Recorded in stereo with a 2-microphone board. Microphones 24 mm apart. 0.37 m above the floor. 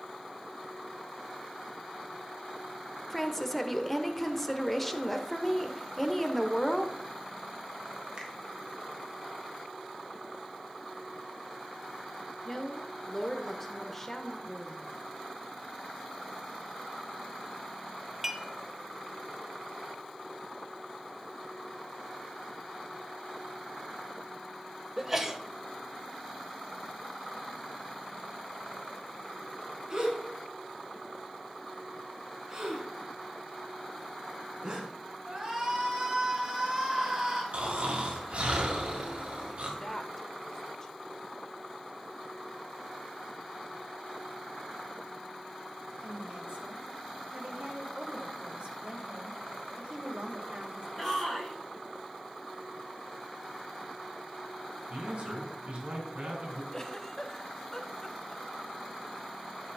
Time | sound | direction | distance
3.1 | a woman speaking | 10° left (ahead or behind) | 0.9 m
8.2 | a finger snap | 25° right (ahead or behind) | 2.5 m
12.4 | a woman speaking | 10° left (ahead or behind) | 0.9 m
18.2 | dishes clattering | 15° right (ahead or behind) | 0.7 m
25.0 | a sneeze | 10° right (ahead or behind) | 1.2 m
29.9 | a gasp | 25° right (ahead or behind) | 3 m
35.3 | a shout | 20° right (ahead or behind) | 2.5 m
37.5 | snoring | 50° right (ahead or behind) | 2 m
39.8 | a woman speaking | 20° left (ahead or behind) | 0.8 m
46.0 | a woman speaking | 50° right (ahead or behind) | 2.0 m
51.0 | a shout | 10° left (ahead or behind) | 5 m
54.9 | a man speaking | 50° right (ahead or behind) | 3.5 m
56.7 | a giggle | 15° left (ahead or behind) | 0.7 m